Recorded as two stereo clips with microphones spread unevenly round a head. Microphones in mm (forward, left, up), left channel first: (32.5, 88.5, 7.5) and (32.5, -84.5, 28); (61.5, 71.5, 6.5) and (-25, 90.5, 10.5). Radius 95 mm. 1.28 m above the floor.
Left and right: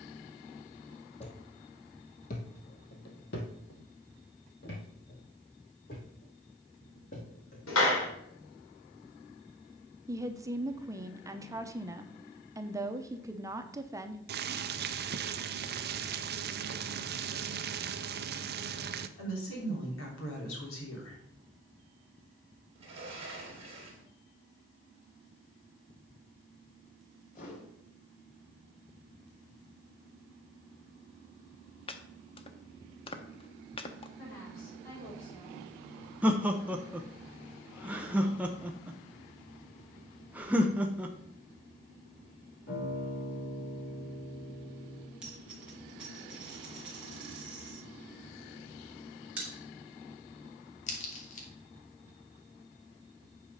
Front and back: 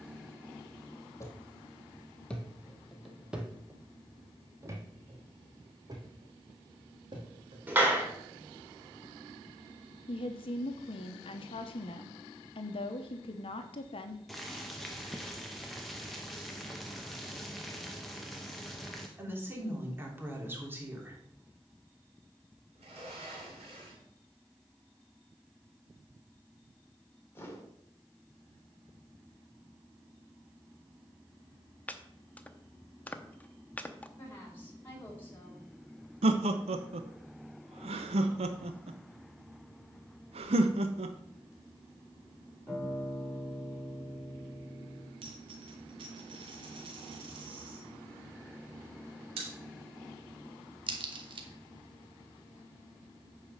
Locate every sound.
1.2 s footsteps: 40° left, 2.0 m; by 7.6 s 145° left, 3.5 m
7.7 s a clap: 100° left, 3.5 m
10.1 s a woman speaking: 15° right, 0.8 m
14.3 s boiling: 100° right, 0.6 m
19.2 s a woman speaking: 100° left, 3 m
22.8 s a sliding door: 155° right, 2.5 m
27.4 s a whoosh: 50° left, 2.5 m
31.9 s chopping: 50° left, 0.8 m
34.2 s a woman speaking: 55° left, 5.5 m
36.2 s laughter: 175° right, 0.6 m
42.7 s a guitar: 70° left, 4.5 m
45.2 s a dropped coin: 170° right, 2.5 m
49.4 s a pop: 175° right, 3 m
50.9 s a crack: 145° left, 1.4 m